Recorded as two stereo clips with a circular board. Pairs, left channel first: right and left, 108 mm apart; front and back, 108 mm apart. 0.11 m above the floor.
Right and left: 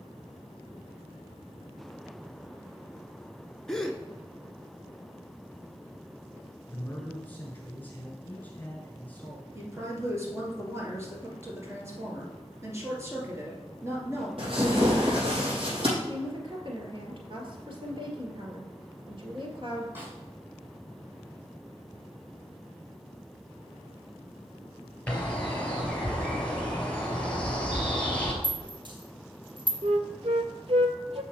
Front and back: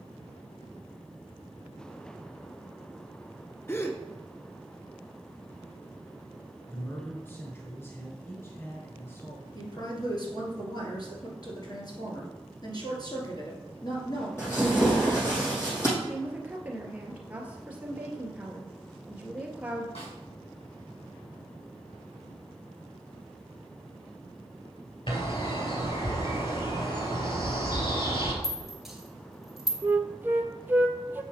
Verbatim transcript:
Murdered sentries have each had assault. He'd probably lose one of the wires that hooked to the transformer and short-circuited it. No, no. Came with a cup in her hand, asked for some baking powder. And Julia Cloud.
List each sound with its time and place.
3.7 s a gasp: 10° right, 1.0 m
6.7 s a man speaking: 40° right, 1.4 m
9.6 s a woman speaking: 35° left, 2 m
14.4 s tearing paper: 65° left, 4 m
16.0 s a woman speaking: 105° left, 2.0 m
19.9 s a snare drum: 20° left, 4 m
25.1 s a bird: 15° right, 1.8 m
28.4 s a rattle: 95° left, 1.5 m
29.8 s a flute: 110° left, 0.5 m